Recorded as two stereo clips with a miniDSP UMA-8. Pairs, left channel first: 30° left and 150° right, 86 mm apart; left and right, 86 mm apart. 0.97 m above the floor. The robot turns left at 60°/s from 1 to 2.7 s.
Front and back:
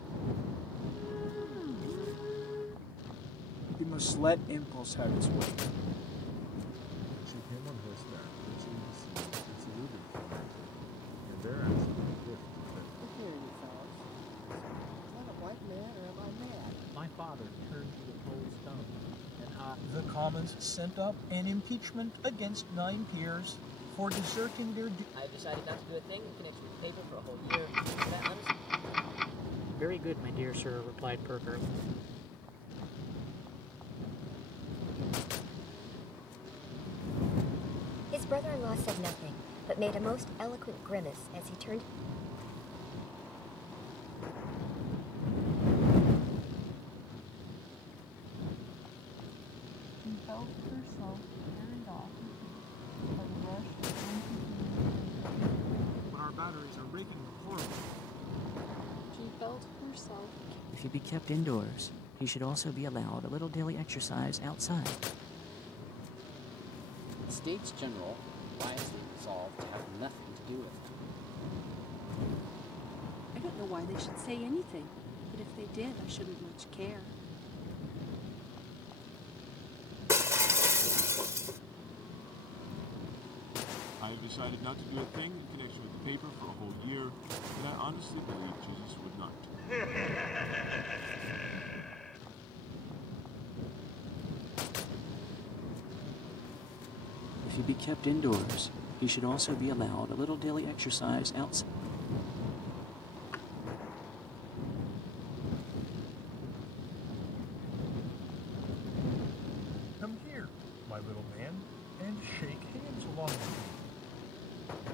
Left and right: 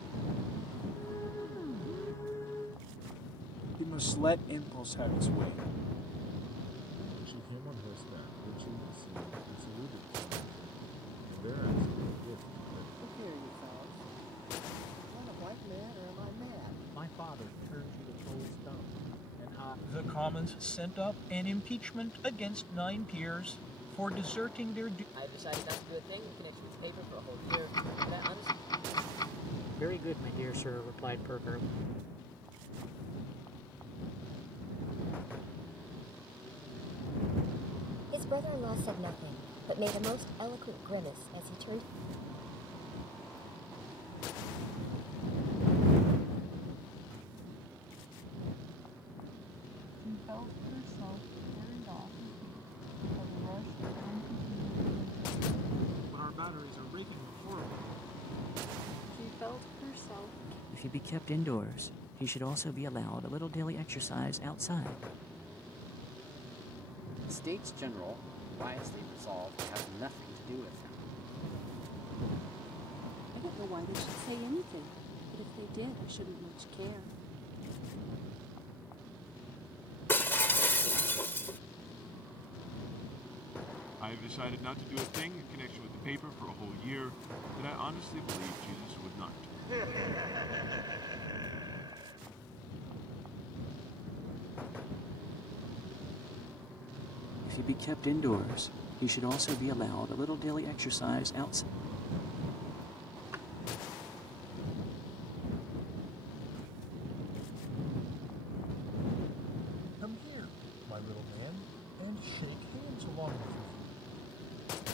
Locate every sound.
3.8 s a man speaking: 65° left
7.2 s a man speaking: 110° right
13.0 s a man speaking: 125° right
16.9 s a man speaking: 135° left
19.9 s a man speaking: 170° left
25.1 s a man speaking: 125° right
27.5 s ticking: 115° left
29.8 s a man speaking: 145° left
38.1 s a woman speaking: 65° right
50.0 s a woman speaking: 35° right
56.1 s a man speaking: 115° right
59.1 s a woman speaking: 25° left
60.7 s a man speaking: 50° left
67.3 s a man speaking: 145° right
73.3 s a woman speaking: 65° right
80.1 s breaking glass: 155° left
84.0 s a man speaking: 170° right
89.6 s laughter: 55° right
97.5 s a man speaking: 50° left
103.3 s a drawer: 35° right
110.0 s a man speaking: 85° right